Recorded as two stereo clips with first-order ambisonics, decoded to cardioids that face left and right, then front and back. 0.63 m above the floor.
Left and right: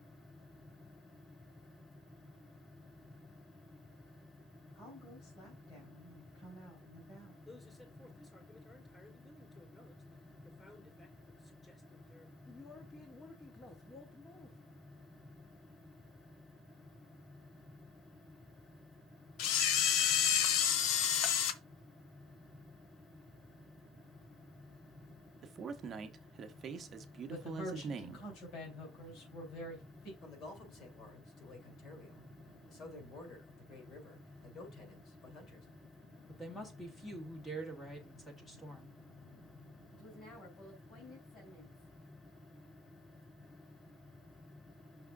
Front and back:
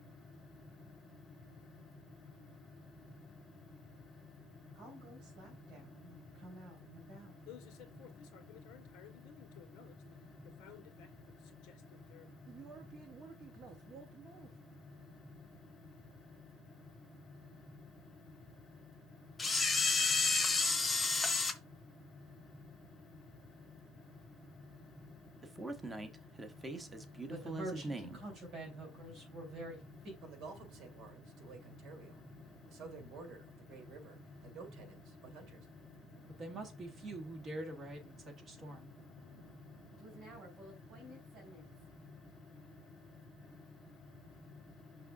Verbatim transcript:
I'll go slap down and come out and about. Those who set forth this argument are entirely willing to acknowledge the profound effect that suggests that their the European working class won't move. The fourth knight had a face as beautiful as his name. Contraband hookers were very few. From the Gulf of Saint Lawrence to Lake Ontario, the southern border of the Great River had no tenants but hunters. But they must be few who dare to ride in such a storm. It was an hour full of poignant sentiments.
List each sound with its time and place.
4.8 s a woman speaking: 130° left, 3 m
7.4 s a man speaking: 15° left, 2 m
12.5 s a man speaking: 140° left, 1.0 m
19.4 s a camera shutter: 75° left, 0.7 m
25.4 s a man speaking: 110° right, 0.7 m
27.3 s a man speaking: 125° left, 3.5 m
30.2 s a man speaking: 135° left, 2 m
36.3 s a woman speaking: 145° left, 1.3 m
39.9 s a woman speaking: 130° left, 3.5 m